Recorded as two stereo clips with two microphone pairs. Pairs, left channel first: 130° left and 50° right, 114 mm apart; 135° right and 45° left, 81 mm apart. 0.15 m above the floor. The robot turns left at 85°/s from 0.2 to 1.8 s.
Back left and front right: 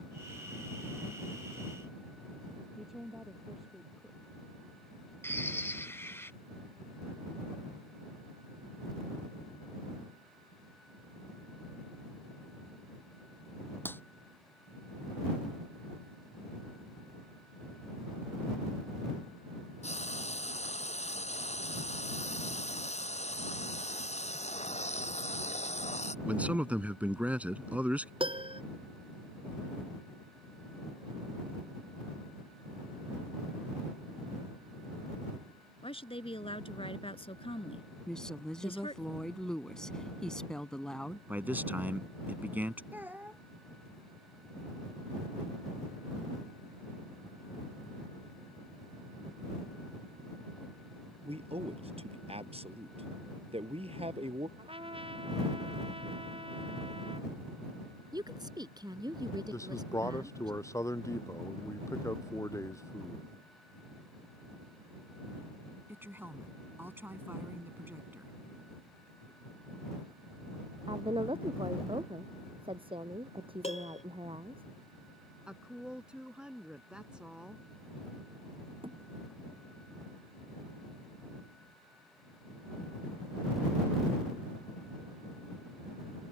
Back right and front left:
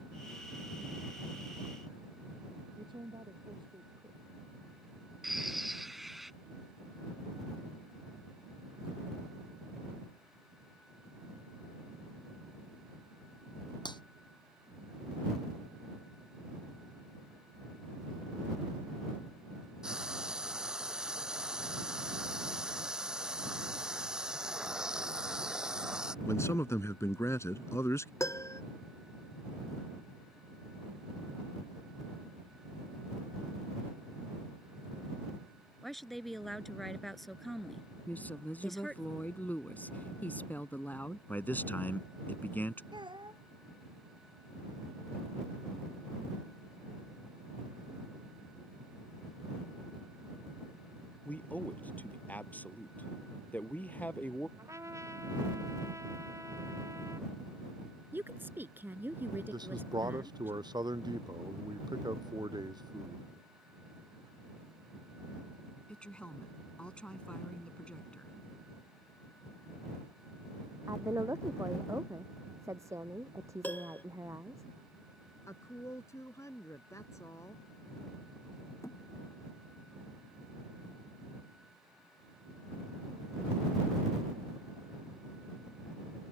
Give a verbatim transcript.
He turned out a first-rate cook. When some of them have been granted, others... Why should they be allowed to write about so calmly? Miss Elizabeth Lloyd Lewis, he spelled aloud. By this time, it began to... We owe it to the absolute that we have a work... You can speak, can you, you ridiculous This has brought us to our southern depot, and we pick up four days' food. Get your helmet. I'll try firing the projector. I've been looking for you, over, said Sammy, a teasing light in her eyes. A cool two hundred, that's all.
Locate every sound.
2.8 s a woman speaking: 40° left
5.2 s a bird: 125° left
13.8 s a clap: 155° right
19.8 s frying: 125° left
26.2 s a man speaking: 120° right
28.2 s a piano: 85° right
35.8 s a woman speaking: 135° left
38.1 s a woman speaking: 155° right
41.3 s a man speaking: 105° right
42.9 s a child speaking: 30° left
51.2 s a man speaking: 70° right
54.6 s a trumpet: 10° right
58.1 s a woman speaking: 10° right
59.5 s a man speaking: 70° left
65.9 s a woman speaking: 80° right
70.9 s a woman speaking: 5° right
73.6 s a piano: 155° left
75.5 s a woman speaking: 125° right
78.8 s a thud: 85° right